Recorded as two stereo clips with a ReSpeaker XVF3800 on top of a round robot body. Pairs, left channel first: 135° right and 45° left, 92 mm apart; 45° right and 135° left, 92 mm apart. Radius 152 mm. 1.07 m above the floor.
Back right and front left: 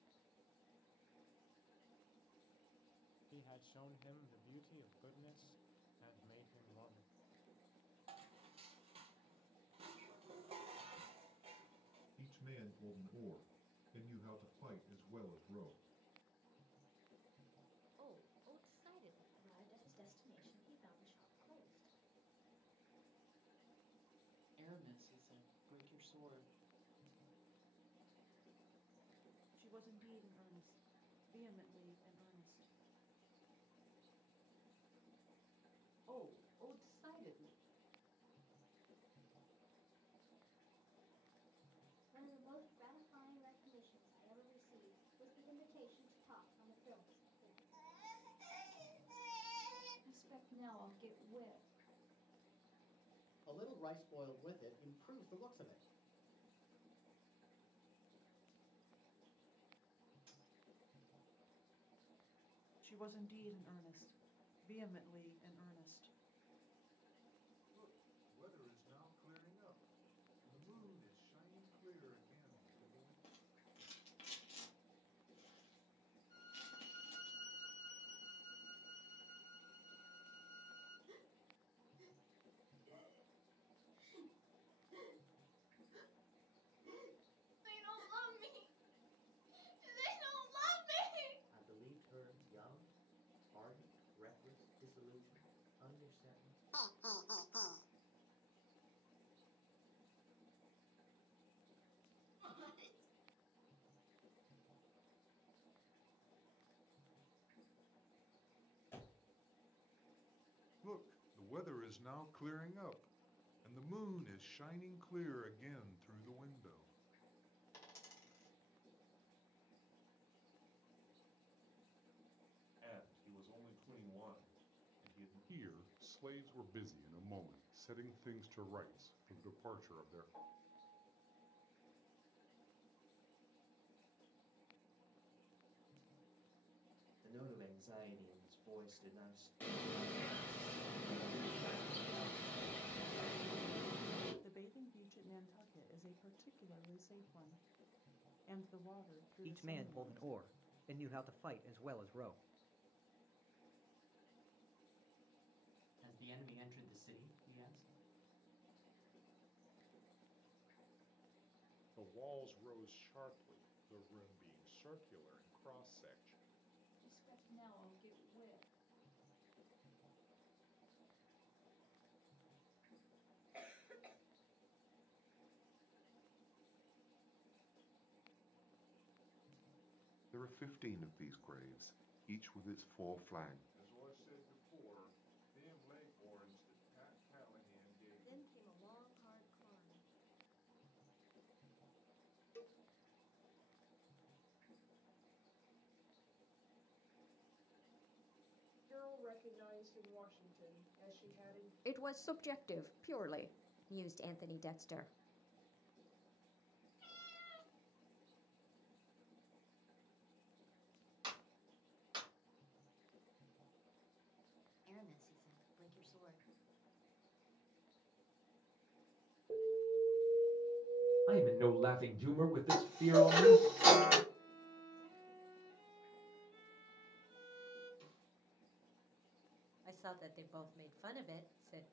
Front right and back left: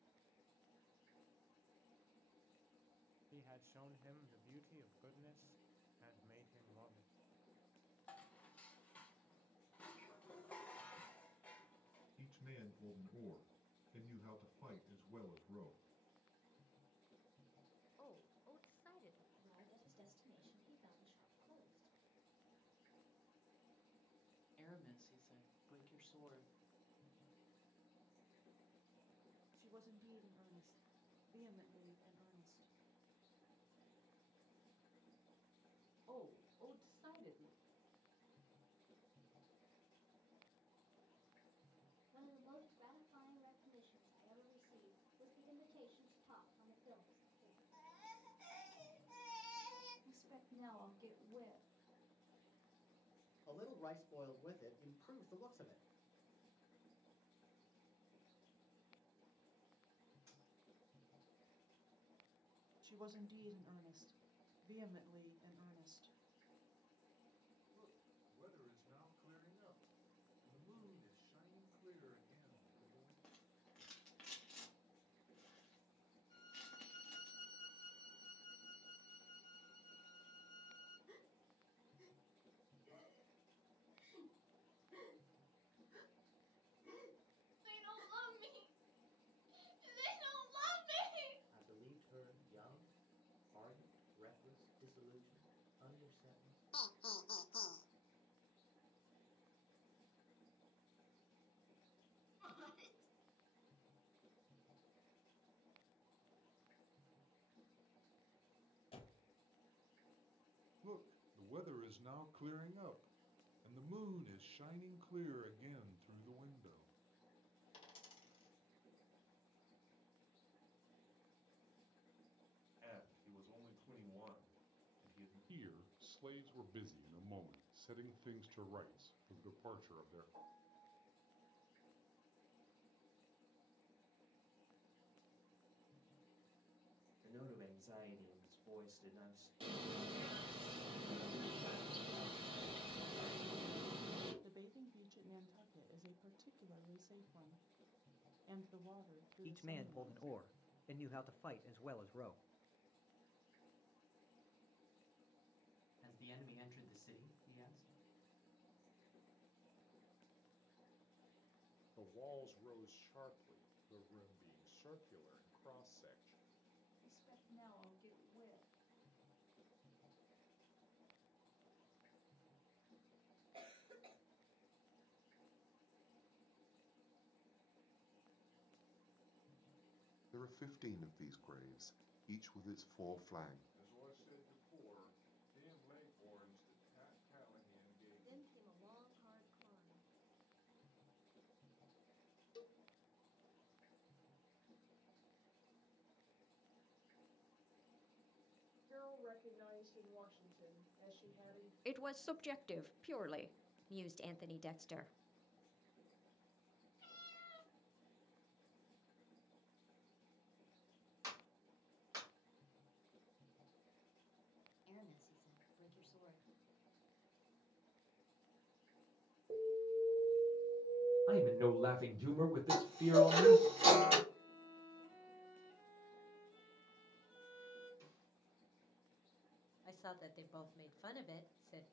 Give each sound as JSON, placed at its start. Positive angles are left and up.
{"t": 3.3, "sound": "a man speaking", "azimuth_deg": -165, "distance_m": 0.6}
{"t": 8.1, "sound": "dishes clattering", "azimuth_deg": 30, "distance_m": 0.5}
{"t": 12.2, "sound": "a man speaking", "azimuth_deg": 60, "distance_m": 3.5}
{"t": 18.0, "sound": "a woman speaking", "azimuth_deg": 25, "distance_m": 0.6}
{"t": 19.4, "sound": "a woman speaking", "azimuth_deg": 140, "distance_m": 1.7}
{"t": 24.6, "sound": "a woman speaking", "azimuth_deg": 35, "distance_m": 1.2}
{"t": 29.6, "sound": "a woman speaking", "azimuth_deg": 105, "distance_m": 0.8}
{"t": 36.1, "sound": "a woman speaking", "azimuth_deg": 100, "distance_m": 1.9}
{"t": 42.1, "sound": "a woman speaking", "azimuth_deg": 110, "distance_m": 2.0}
{"t": 47.7, "sound": "a baby crying", "azimuth_deg": 55, "distance_m": 2.0}
{"t": 50.0, "sound": "a woman speaking", "azimuth_deg": 85, "distance_m": 2.0}
{"t": 53.5, "sound": "a man speaking", "azimuth_deg": -105, "distance_m": 1.2}
{"t": 60.3, "sound": "a dropped coin", "azimuth_deg": 75, "distance_m": 3.0}
{"t": 62.8, "sound": "a woman speaking", "azimuth_deg": 160, "distance_m": 1.0}
{"t": 67.7, "sound": "a man speaking", "azimuth_deg": 95, "distance_m": 1.8}
{"t": 73.2, "sound": "a rattle", "azimuth_deg": -125, "distance_m": 0.6}
{"t": 76.3, "sound": "a violin", "azimuth_deg": -75, "distance_m": 0.6}
{"t": 81.1, "sound": "a gasp", "azimuth_deg": 60, "distance_m": 1.9}
{"t": 87.7, "sound": "crying", "azimuth_deg": 100, "distance_m": 1.2}
{"t": 91.5, "sound": "a man speaking", "azimuth_deg": 105, "distance_m": 3.5}
{"t": 96.7, "sound": "laughter", "azimuth_deg": -65, "distance_m": 0.6}
{"t": 102.4, "sound": "laughter", "azimuth_deg": 50, "distance_m": 2.5}
{"t": 108.9, "sound": "a door slam", "azimuth_deg": -65, "distance_m": 0.7}
{"t": 110.8, "sound": "a man speaking", "azimuth_deg": 140, "distance_m": 0.5}
{"t": 117.7, "sound": "a dropped coin", "azimuth_deg": -70, "distance_m": 1.3}
{"t": 122.8, "sound": "a man speaking", "azimuth_deg": 75, "distance_m": 1.9}
{"t": 125.5, "sound": "a man speaking", "azimuth_deg": 100, "distance_m": 0.5}
{"t": 130.3, "sound": "a piano", "azimuth_deg": 115, "distance_m": 1.5}
{"t": 137.2, "sound": "a man speaking", "azimuth_deg": 85, "distance_m": 1.7}
{"t": 139.6, "sound": "a bird", "azimuth_deg": 155, "distance_m": 1.7}
{"t": 144.4, "sound": "a woman speaking", "azimuth_deg": 170, "distance_m": 0.7}
{"t": 149.4, "sound": "a man speaking", "azimuth_deg": 0, "distance_m": 0.5}
{"t": 156.0, "sound": "a man speaking", "azimuth_deg": 10, "distance_m": 1.4}
{"t": 162.0, "sound": "a man speaking", "azimuth_deg": -65, "distance_m": 0.7}
{"t": 167.0, "sound": "a woman speaking", "azimuth_deg": -100, "distance_m": 1.0}
{"t": 173.5, "sound": "a cough", "azimuth_deg": 120, "distance_m": 1.5}
{"t": 180.3, "sound": "a man speaking", "azimuth_deg": -70, "distance_m": 0.7}
{"t": 183.7, "sound": "a man speaking", "azimuth_deg": -85, "distance_m": 1.0}
{"t": 188.2, "sound": "a woman speaking", "azimuth_deg": 180, "distance_m": 0.8}
{"t": 192.6, "sound": "a cowbell", "azimuth_deg": -70, "distance_m": 0.5}
{"t": 198.9, "sound": "a woman speaking", "azimuth_deg": 100, "distance_m": 2.5}
{"t": 201.8, "sound": "a woman speaking", "azimuth_deg": -130, "distance_m": 0.5}
{"t": 207.0, "sound": "a cat meowing", "azimuth_deg": -85, "distance_m": 0.8}
{"t": 211.2, "sound": "a clap", "azimuth_deg": 80, "distance_m": 2.5}
{"t": 214.9, "sound": "a woman speaking", "azimuth_deg": -50, "distance_m": 1.0}
{"t": 219.5, "sound": "an alarm", "azimuth_deg": 90, "distance_m": 1.5}
{"t": 221.3, "sound": "a man speaking", "azimuth_deg": 90, "distance_m": 1.0}
{"t": 222.7, "sound": "a chime", "azimuth_deg": 115, "distance_m": 2.0}
{"t": 224.3, "sound": "a violin", "azimuth_deg": 60, "distance_m": 3.0}
{"t": 228.0, "sound": "a snare drum", "azimuth_deg": 75, "distance_m": 1.9}
{"t": 229.8, "sound": "a woman speaking", "azimuth_deg": -5, "distance_m": 0.9}